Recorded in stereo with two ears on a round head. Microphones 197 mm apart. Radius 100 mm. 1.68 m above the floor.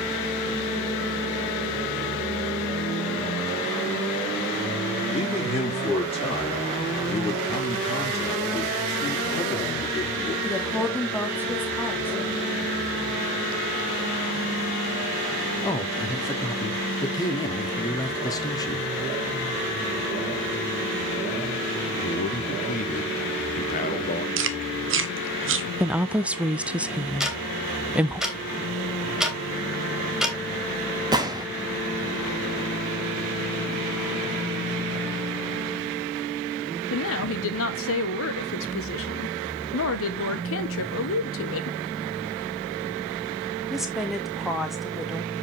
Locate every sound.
5.1 s a man speaking: 25° left (ahead or behind), 4.5 m
10.4 s a woman speaking: 10° left (ahead or behind), 2.5 m
15.6 s a man speaking: 15° left (ahead or behind), 1.0 m
22.0 s a man speaking: 35° left (ahead or behind), 1.0 m
24.4 s chewing: 60° right (ahead or behind), 0.8 m
25.8 s a woman speaking: 5° right (ahead or behind), 0.5 m
27.2 s ticking: 5° right (ahead or behind), 1.3 m
31.1 s a gunshot: 15° right (ahead or behind), 0.8 m
36.9 s a woman speaking: 65° left (ahead or behind), 1.0 m
43.7 s a woman speaking: centre (ahead or behind), 1.2 m